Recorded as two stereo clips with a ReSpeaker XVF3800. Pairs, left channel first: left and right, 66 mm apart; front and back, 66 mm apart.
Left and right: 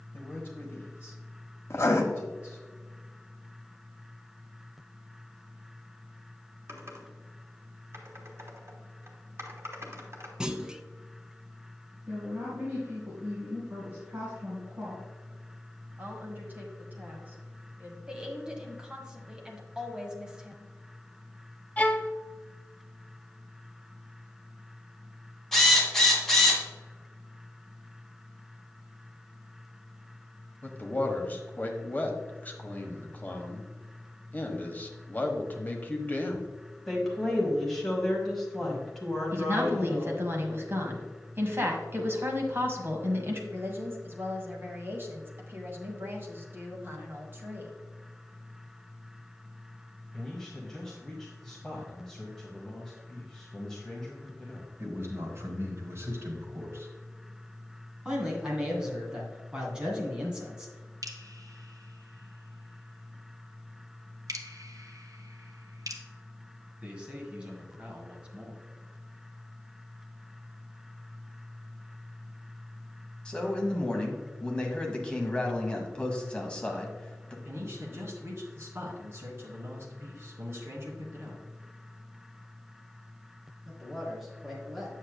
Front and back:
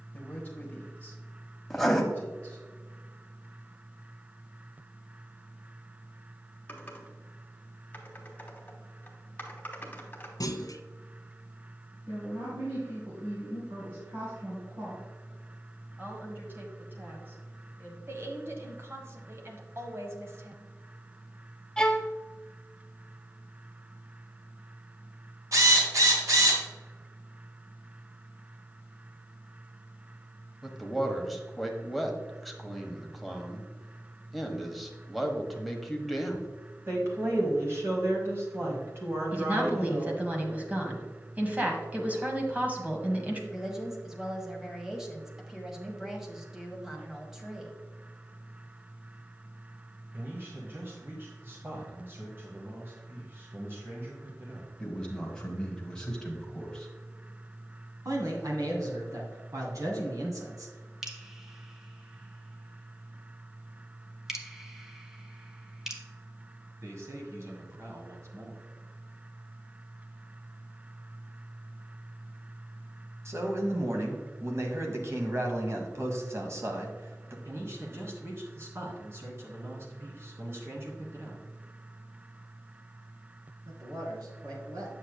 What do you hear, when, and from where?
0.1 s a man speaking: 50° left, 1.4 m
1.7 s writing: 85° left, 1.0 m
6.7 s typing on a keyboard: 60° right, 1.3 m
10.4 s a clunk: 10° right, 0.5 m
12.1 s a woman speaking: 145° right, 2 m
16.0 s a woman speaking: 140° right, 1.7 m
18.1 s a woman speaking: 160° right, 1.2 m
21.8 s a violin: 60° left, 0.6 m
25.5 s a drill: 175° left, 1.9 m
30.6 s a man speaking: 85° left, 1.0 m
36.9 s a woman speaking: 175° left, 1.9 m
39.3 s a woman speaking: 125° right, 1.4 m
43.5 s a woman speaking: 100° right, 1.3 m
50.1 s a man speaking: 170° left, 1.4 m
54.8 s a man speaking: 75° right, 1.8 m
58.0 s a man speaking: 165° right, 2 m
61.0 s dripping: 95° right, 0.9 m
66.8 s a man speaking: 155° right, 1.6 m
73.2 s a man speaking: 160° left, 1.3 m
77.5 s a man speaking: 135° right, 2.5 m
83.7 s a man speaking: 175° right, 3 m